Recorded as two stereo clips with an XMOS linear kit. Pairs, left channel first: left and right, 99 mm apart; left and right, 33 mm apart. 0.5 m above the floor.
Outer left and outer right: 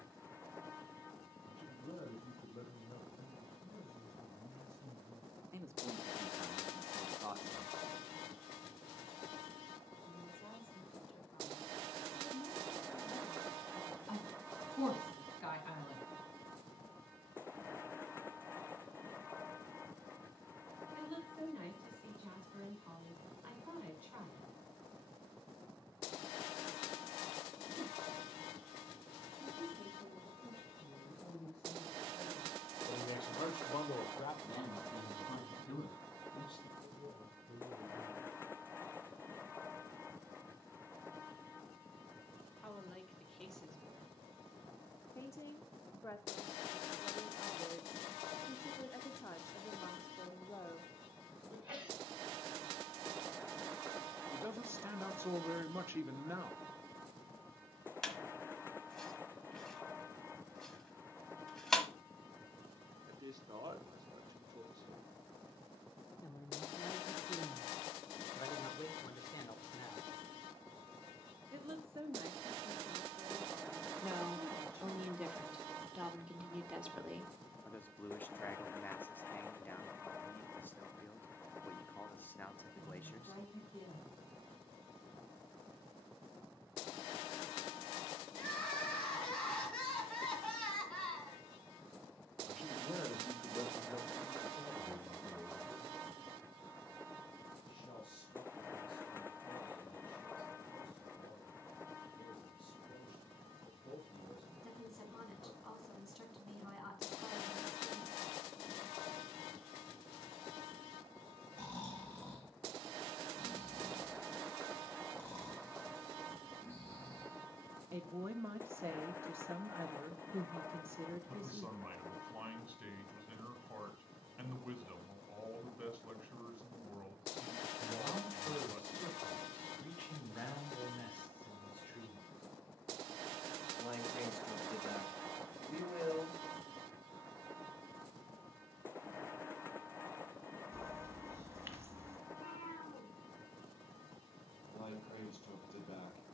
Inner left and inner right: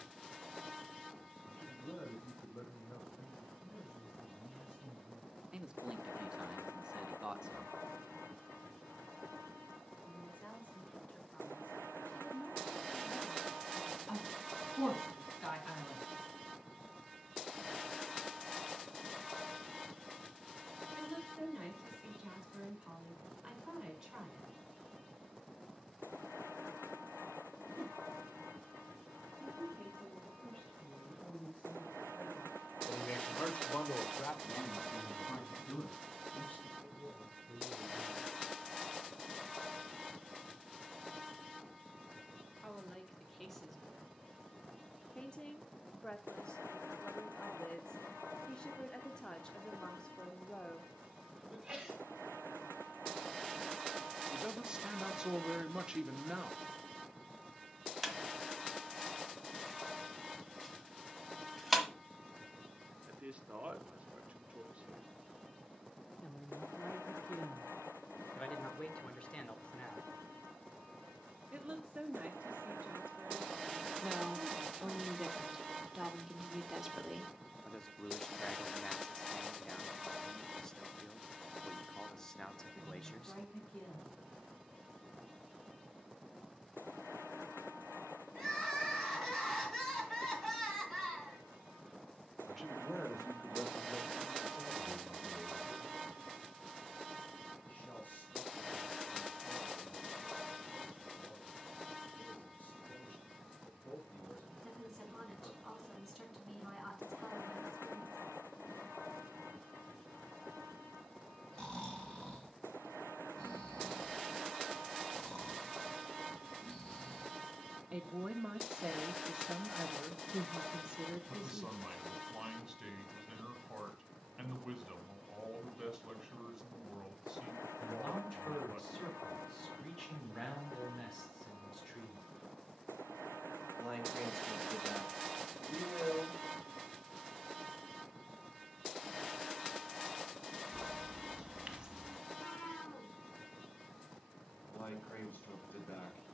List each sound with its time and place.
1.4 s a man speaking: 45° left (ahead or behind), 2.0 m
3.6 s a man speaking: 25° right (ahead or behind), 4.5 m
5.5 s a man speaking: 25° right (ahead or behind), 0.9 m
10.0 s a woman speaking: 60° left (ahead or behind), 2 m
14.1 s a woman speaking: 10° left (ahead or behind), 4.5 m
20.9 s a woman speaking: 15° right (ahead or behind), 4 m
27.8 s a whoosh: 35° right (ahead or behind), 1.1 m
29.4 s a woman speaking: 35° left (ahead or behind), 3.5 m
32.9 s a man speaking: 55° left (ahead or behind), 1.6 m
34.4 s a man speaking: 50° left (ahead or behind), 4.5 m
36.8 s a man speaking: 20° right (ahead or behind), 4 m
42.6 s a woman speaking: 5° left (ahead or behind), 1.6 m
45.1 s a woman speaking: 30° left (ahead or behind), 0.7 m
51.5 s a sneeze: 10° right (ahead or behind), 4 m
54.3 s a man speaking: 25° right (ahead or behind), 0.8 m
58.0 s a squeak: 5° left (ahead or behind), 1.2 m
63.1 s a man speaking: 40° right (ahead or behind), 1.1 m
66.2 s a woman speaking: 30° left (ahead or behind), 0.7 m
68.3 s a man speaking: 35° left (ahead or behind), 1.2 m
71.5 s a woman speaking: 25° right (ahead or behind), 1.2 m
74.0 s a woman speaking: 10° right (ahead or behind), 1.2 m
77.7 s a man speaking: 20° left (ahead or behind), 0.7 m
82.8 s a woman speaking: 35° left (ahead or behind), 5 m
88.3 s crying: 10° left (ahead or behind), 3 m
92.5 s a man speaking: centre (ahead or behind), 1.7 m
97.7 s a man speaking: 55° left (ahead or behind), 4 m
104.6 s a woman speaking: centre (ahead or behind), 4 m
111.5 s snoring: 15° left (ahead or behind), 3.5 m
117.9 s a woman speaking: 20° right (ahead or behind), 0.8 m
121.3 s a man speaking: 15° right (ahead or behind), 2.0 m
127.8 s a man speaking: 15° left (ahead or behind), 4 m
133.8 s a man speaking: 5° left (ahead or behind), 2.5 m
140.7 s a bird: 25° right (ahead or behind), 1.2 m
142.3 s a cat meowing: 90° left, 2.0 m
144.7 s a man speaking: 70° left (ahead or behind), 2 m